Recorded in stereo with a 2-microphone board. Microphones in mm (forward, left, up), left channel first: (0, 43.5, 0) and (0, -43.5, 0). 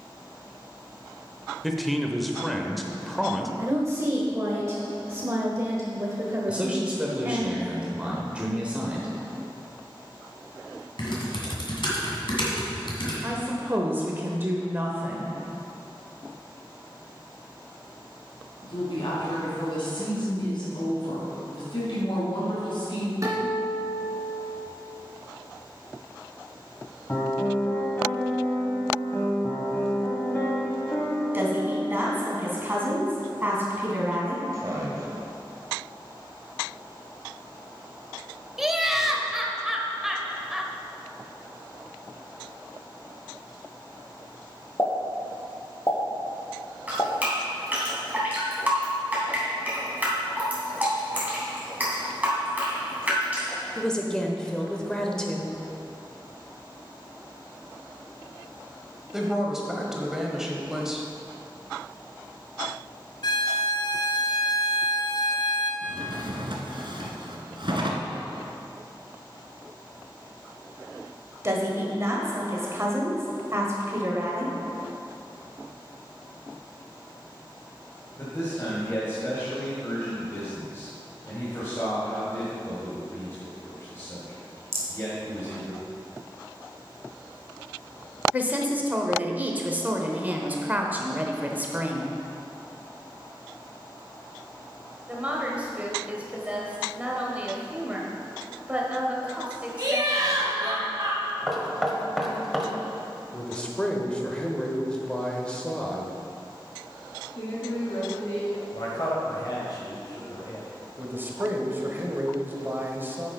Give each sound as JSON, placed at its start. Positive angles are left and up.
{"t": 1.6, "sound": "a man speaking", "side_deg": 0, "distance_m": 0.8}
{"t": 3.6, "sound": "a woman speaking", "side_deg": -35, "distance_m": 1.0}
{"t": 6.5, "sound": "a man speaking", "side_deg": -15, "distance_m": 1.2}
{"t": 11.0, "sound": "typing on a keyboard", "side_deg": 65, "distance_m": 2.0}
{"t": 13.2, "sound": "a woman speaking", "side_deg": -25, "distance_m": 0.9}
{"t": 18.6, "sound": "a woman speaking", "side_deg": 65, "distance_m": 3.5}
{"t": 23.2, "sound": "a guitar", "side_deg": -40, "distance_m": 2.5}
{"t": 27.1, "sound": "a piano", "side_deg": 25, "distance_m": 1.5}
{"t": 31.3, "sound": "a woman speaking", "side_deg": -25, "distance_m": 2.5}
{"t": 34.5, "sound": "a man speaking", "side_deg": -40, "distance_m": 1.9}
{"t": 38.6, "sound": "laughter", "side_deg": -5, "distance_m": 1.0}
{"t": 44.8, "sound": "a pop", "side_deg": 35, "distance_m": 2.0}
{"t": 46.9, "sound": "dripping", "side_deg": -20, "distance_m": 2.5}
{"t": 53.8, "sound": "a woman speaking", "side_deg": 10, "distance_m": 1.0}
{"t": 59.1, "sound": "a woman speaking", "side_deg": -5, "distance_m": 1.3}
{"t": 63.2, "sound": "a violin", "side_deg": 60, "distance_m": 0.7}
{"t": 65.8, "sound": "a drawer", "side_deg": -65, "distance_m": 1.0}
{"t": 71.4, "sound": "a woman speaking", "side_deg": -30, "distance_m": 1.5}
{"t": 78.2, "sound": "a man speaking", "side_deg": 35, "distance_m": 1.9}
{"t": 84.7, "sound": "a rattle", "side_deg": -30, "distance_m": 1.5}
{"t": 88.3, "sound": "a woman speaking", "side_deg": -20, "distance_m": 0.8}
{"t": 95.1, "sound": "a woman speaking", "side_deg": -15, "distance_m": 1.6}
{"t": 99.8, "sound": "laughter", "side_deg": -50, "distance_m": 2.0}
{"t": 101.5, "sound": "knocking", "side_deg": 0, "distance_m": 1.3}
{"t": 103.3, "sound": "a man speaking", "side_deg": 10, "distance_m": 1.1}
{"t": 107.3, "sound": "a woman speaking", "side_deg": 70, "distance_m": 3.0}
{"t": 108.7, "sound": "a man speaking", "side_deg": 50, "distance_m": 1.5}
{"t": 111.0, "sound": "a man speaking", "side_deg": -25, "distance_m": 1.2}